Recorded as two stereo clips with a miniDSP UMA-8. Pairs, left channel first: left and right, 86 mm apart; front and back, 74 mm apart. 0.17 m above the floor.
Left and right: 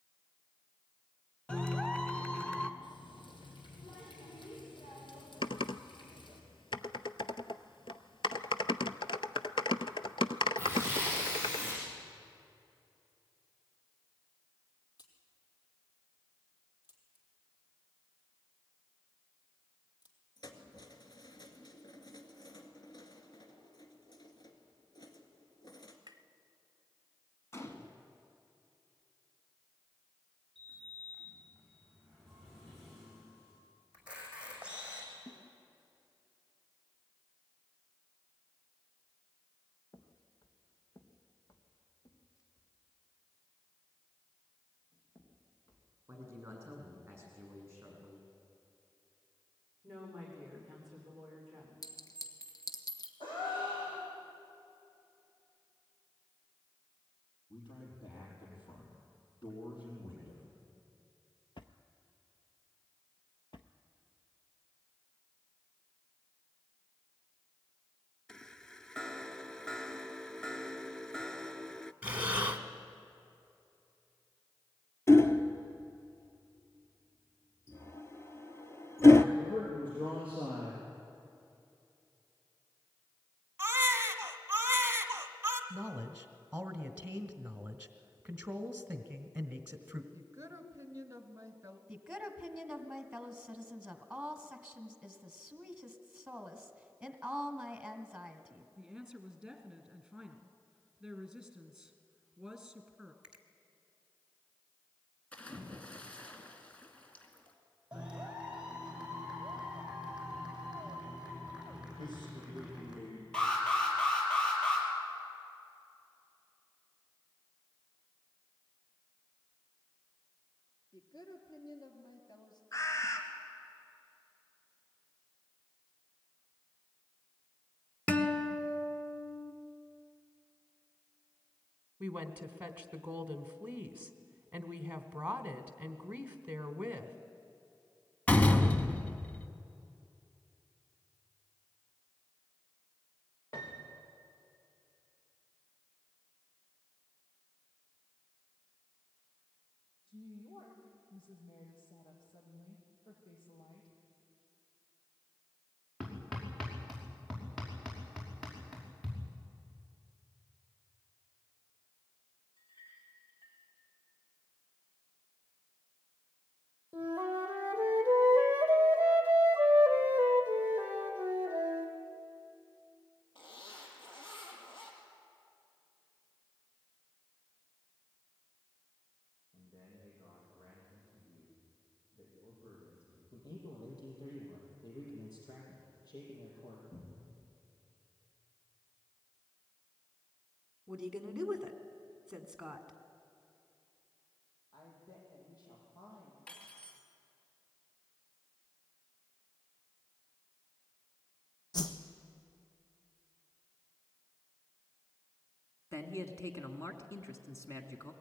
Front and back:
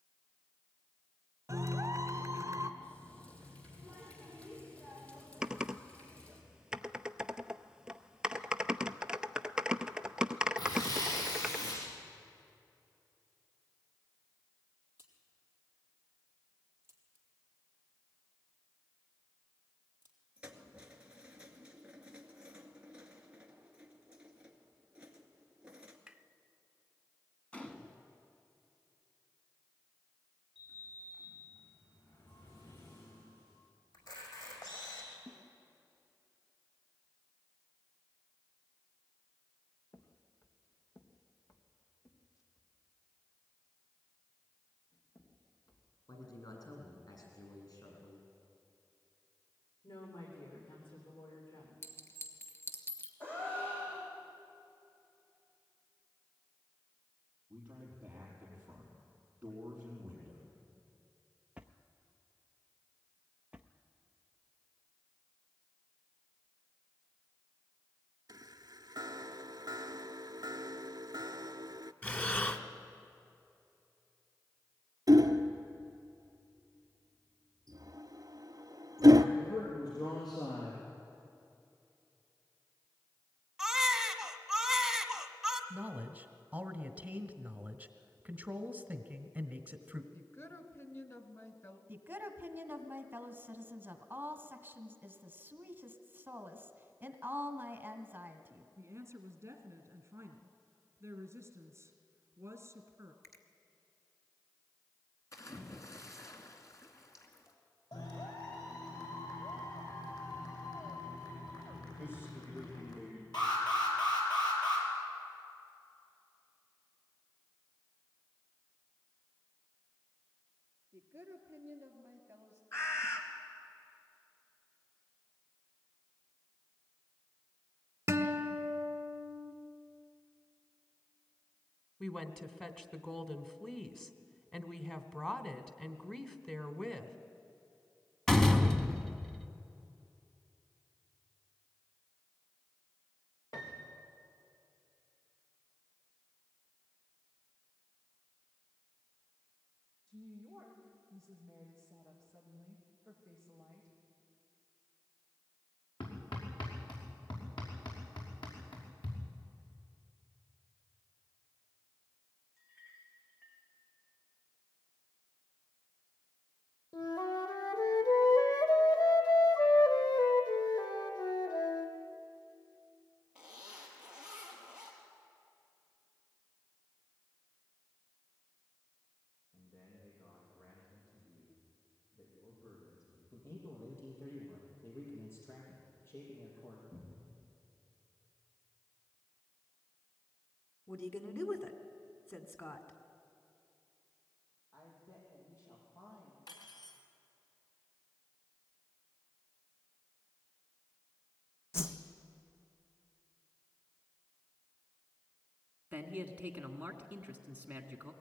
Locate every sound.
1.5 s a clap: 160° left, 1.4 m
2.8 s a running tap: 70° left, 4 m
5.4 s typing on a keyboard: 100° left, 0.6 m
10.6 s tearing paper: 30° right, 10 m
15.0 s a crack: 120° left, 3.5 m
20.4 s keys jangling: 105° left, 2 m
26.1 s tapping: 105° right, 0.6 m
27.5 s a gunshot: 65° left, 2.0 m
30.6 s a sliding door: 5° left, 9.5 m
33.9 s a camera shutter: 15° right, 5.5 m
35.3 s a snare drum: 95° left, 3 m
39.9 s footsteps: 45° left, 2.5 m; by 45.8 s 35° left, 6 m
46.1 s a man speaking: 25° right, 8 m
49.8 s a woman speaking: 5° right, 9 m
51.8 s a clink: 55° left, 1.7 m
53.2 s a gasp: 65° left, 10 m
57.5 s a man speaking: 105° left, 5 m
61.6 s a drawer: 105° left, 1.0 m
68.3 s a chime: 170° left, 0.7 m
72.0 s breathing: 40° right, 1.3 m
75.1 s hammering: 145° left, 1.1 m
79.3 s a man speaking: 25° left, 4.5 m
83.6 s a baby crying: 100° right, 1.2 m
85.7 s a man speaking: 145° right, 1.2 m
90.1 s a woman speaking: 40° right, 1.7 m
91.9 s a woman speaking: 165° right, 1.5 m
98.8 s a woman speaking: 175° right, 1.9 m
103.2 s a finger snap: 15° right, 1.4 m
105.3 s a splash: 20° left, 2 m
107.9 s a clap: 15° right, 6.5 m
112.0 s a man speaking: 55° left, 7.5 m
113.3 s an alarm: 10° left, 6 m
120.9 s a woman speaking: 120° left, 3 m
122.7 s a bird: 45° left, 2.5 m
128.1 s a guitar: 155° left, 1.4 m
132.0 s a woman speaking: 65° right, 1.2 m
138.3 s a door slam: 70° left, 1.2 m
143.5 s a piano: 35° left, 5 m
150.1 s a woman speaking: 80° left, 7 m
156.0 s hammering: 5° left, 5 m
162.6 s a clink: 90° left, 6 m
166.9 s a flute: 25° right, 2 m
173.3 s a zipper: 100° left, 5 m
179.5 s a man speaking: 35° left, 7 m
183.3 s a man speaking: 55° left, 5 m
186.9 s a cupboard door: 65° left, 6 m
190.9 s a woman speaking: 15° right, 1.7 m
194.7 s a woman speaking: 45° left, 7.5 m
196.5 s cutlery clinking: 15° left, 2.5 m
201.7 s a whoosh: 55° left, 1.6 m
205.9 s a man speaking: 125° left, 1.8 m